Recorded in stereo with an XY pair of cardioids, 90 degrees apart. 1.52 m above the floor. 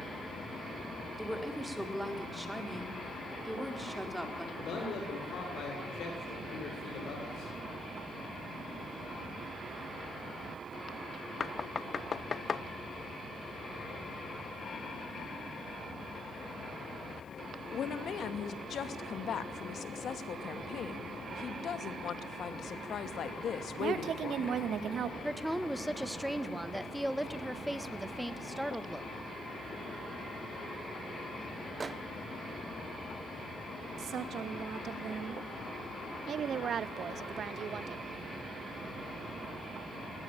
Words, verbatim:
They were ever so black and shiny. They weren't shut up like none of them caught by a projection one hundred feet above us. When a man has just come back from a successful campaign, he doesn't want to find a surprise like this. They're taking in more than they can help. Her tone was such a strange one that Theo lifted her face with a faint, startled look. Such a lot of them. Maybe they were out of boys of the brand you wanted.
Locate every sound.
1.2 s a woman speaking: 5° right, 4.5 m
4.6 s a man speaking: 70° left, 7 m
11.4 s knocking: 45° left, 0.6 m
17.7 s a woman speaking: 65° left, 2.5 m
23.8 s a woman speaking: 70° right, 2.5 m
25.2 s a woman speaking: 5° right, 1.6 m
31.8 s a microwave: 35° right, 1.6 m
34.0 s a woman speaking: 65° right, 3 m
36.3 s a woman speaking: 60° right, 0.6 m